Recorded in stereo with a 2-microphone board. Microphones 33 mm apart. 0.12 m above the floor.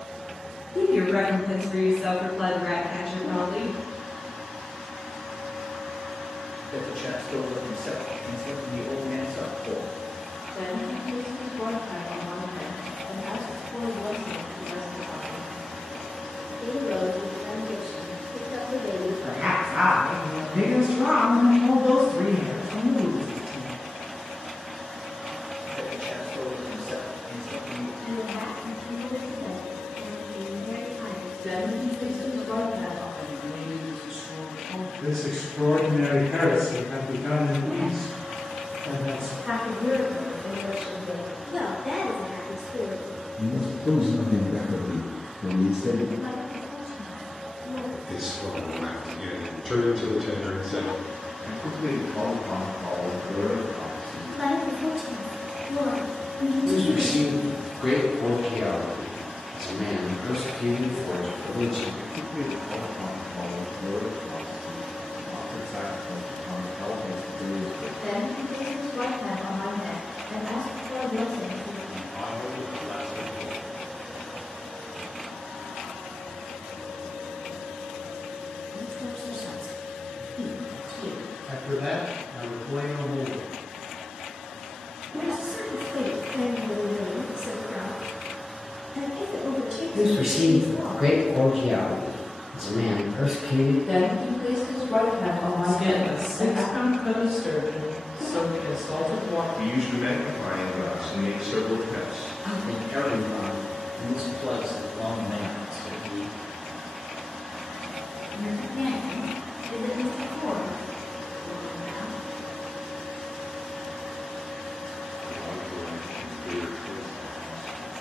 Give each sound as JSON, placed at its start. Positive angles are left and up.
{"t": 0.8, "sound": "a woman speaking", "side_deg": -5, "distance_m": 1.1}
{"t": 6.7, "sound": "a man speaking", "side_deg": 10, "distance_m": 1.3}
{"t": 10.5, "sound": "a woman speaking", "side_deg": 60, "distance_m": 1.9}
{"t": 16.6, "sound": "a woman speaking", "side_deg": -10, "distance_m": 1.3}
{"t": 19.2, "sound": "a woman speaking", "side_deg": -30, "distance_m": 1.2}
{"t": 25.8, "sound": "a man speaking", "side_deg": 30, "distance_m": 1.8}
{"t": 28.0, "sound": "a woman speaking", "side_deg": 15, "distance_m": 1.0}
{"t": 31.4, "sound": "a woman speaking", "side_deg": 15, "distance_m": 2.0}
{"t": 33.1, "sound": "a woman speaking", "side_deg": -30, "distance_m": 1.4}
{"t": 35.0, "sound": "a man speaking", "side_deg": 10, "distance_m": 1.3}
{"t": 39.4, "sound": "a woman speaking", "side_deg": -15, "distance_m": 1.3}
{"t": 41.4, "sound": "a woman speaking", "side_deg": 5, "distance_m": 1.8}
{"t": 43.4, "sound": "a man speaking", "side_deg": -20, "distance_m": 1.6}
{"t": 46.2, "sound": "a woman speaking", "side_deg": -15, "distance_m": 1.7}
{"t": 47.9, "sound": "a man speaking", "side_deg": -5, "distance_m": 1.2}
{"t": 51.4, "sound": "a man speaking", "side_deg": 20, "distance_m": 1.7}
{"t": 54.4, "sound": "a woman speaking", "side_deg": 0, "distance_m": 1.2}
{"t": 56.6, "sound": "a man speaking", "side_deg": 10, "distance_m": 1.5}
{"t": 62.0, "sound": "a man speaking", "side_deg": -15, "distance_m": 1.9}
{"t": 68.0, "sound": "a woman speaking", "side_deg": 5, "distance_m": 1.8}
{"t": 71.9, "sound": "a man speaking", "side_deg": 0, "distance_m": 1.1}
{"t": 78.7, "sound": "a woman speaking", "side_deg": 30, "distance_m": 1.4}
{"t": 81.5, "sound": "a man speaking", "side_deg": 10, "distance_m": 1.5}
{"t": 85.2, "sound": "a woman speaking", "side_deg": -25, "distance_m": 1.3}
{"t": 89.9, "sound": "a man speaking", "side_deg": -10, "distance_m": 1.6}
{"t": 93.9, "sound": "a woman speaking", "side_deg": 0, "distance_m": 1.8}
{"t": 95.6, "sound": "a woman speaking", "side_deg": -10, "distance_m": 1.2}
{"t": 99.6, "sound": "a man speaking", "side_deg": -10, "distance_m": 1.3}
{"t": 102.4, "sound": "a man speaking", "side_deg": -20, "distance_m": 1.1}
{"t": 108.3, "sound": "a woman speaking", "side_deg": 30, "distance_m": 1.7}
{"t": 115.3, "sound": "a man speaking", "side_deg": 20, "distance_m": 1.5}